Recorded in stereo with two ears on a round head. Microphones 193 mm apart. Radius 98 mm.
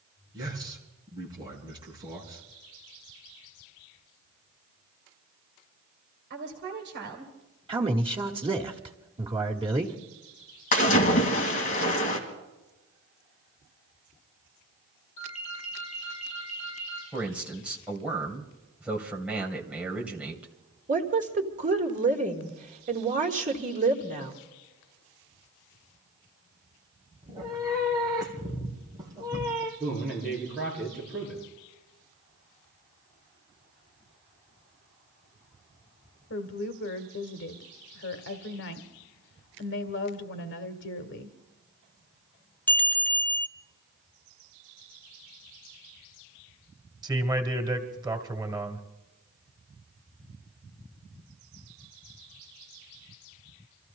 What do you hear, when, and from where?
0.3 s a man speaking: 20° right (ahead or behind), 5 m
6.3 s a woman speaking: 50° right (ahead or behind), 2.5 m
7.7 s a man speaking: 25° right (ahead or behind), 1.5 m
10.7 s a splash: 35° left (ahead or behind), 2 m
15.2 s a ringtone: 30° left (ahead or behind), 7 m
17.1 s a man speaking: 5° right (ahead or behind), 2.5 m
20.9 s a woman speaking: 35° right (ahead or behind), 1.6 m
27.2 s a cat meowing: 20° right (ahead or behind), 3.5 m
29.8 s a man speaking: centre (ahead or behind), 8 m
36.3 s a woman speaking: 60° left (ahead or behind), 1.6 m
42.7 s a bell: 10° left (ahead or behind), 0.5 m
47.0 s a man speaking: 20° right (ahead or behind), 2.0 m